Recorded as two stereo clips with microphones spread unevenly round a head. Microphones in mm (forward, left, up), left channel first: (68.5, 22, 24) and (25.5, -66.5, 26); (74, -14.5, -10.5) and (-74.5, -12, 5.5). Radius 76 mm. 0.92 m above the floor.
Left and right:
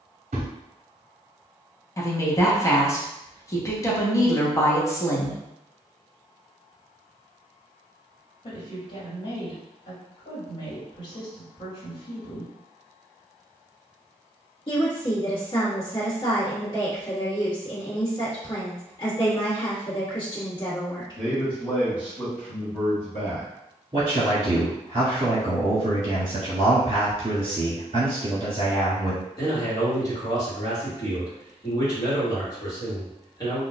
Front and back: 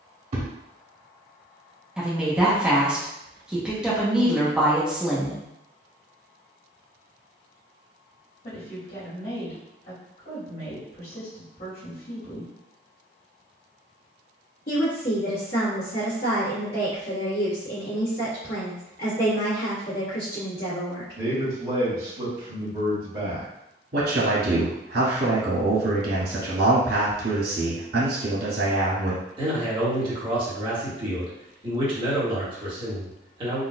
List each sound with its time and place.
0.3 s a thud: 145° right, 0.9 m
2.0 s a woman speaking: 90° left, 0.9 m
8.4 s a woman speaking: 35° left, 1.9 m
14.7 s a woman speaking: 25° left, 1.6 m
21.2 s a man speaking: 120° left, 1.5 m
23.9 s a man speaking: 165° right, 1.9 m
29.4 s a man speaking: 120° left, 1.3 m